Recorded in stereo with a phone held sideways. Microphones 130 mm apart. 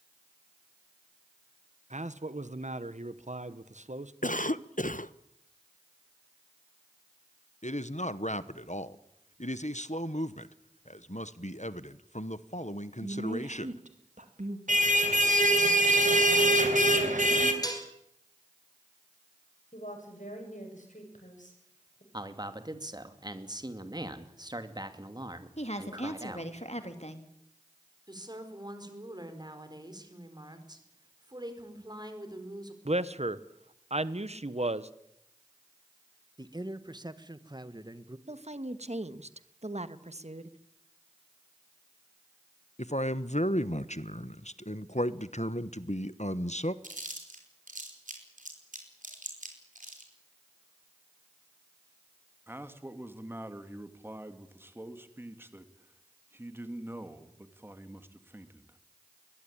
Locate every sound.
1.9 s a man speaking: 65° right (ahead or behind), 1.2 m
4.2 s a cough: 85° left, 0.9 m
7.6 s a man speaking: 65° left (ahead or behind), 1.1 m
13.0 s a woman speaking: 70° right (ahead or behind), 2.5 m
14.7 s a car horn: 75° right (ahead or behind), 3.5 m
17.6 s dishes clattering: 30° left (ahead or behind), 4 m
19.7 s a woman speaking: 75° left (ahead or behind), 7.5 m
22.1 s a man speaking: 30° right (ahead or behind), 2.5 m
25.6 s a woman speaking: 55° left (ahead or behind), 2.5 m
28.1 s a woman speaking: 30° right (ahead or behind), 4.5 m
32.9 s a man speaking: 55° right (ahead or behind), 1.2 m
36.4 s a man speaking: 35° right (ahead or behind), 1.5 m
38.3 s a woman speaking: 60° right (ahead or behind), 1.4 m
42.8 s a man speaking: 60° left (ahead or behind), 1.0 m
46.8 s chewing: 80° right, 5 m
52.5 s a man speaking: 15° right (ahead or behind), 2 m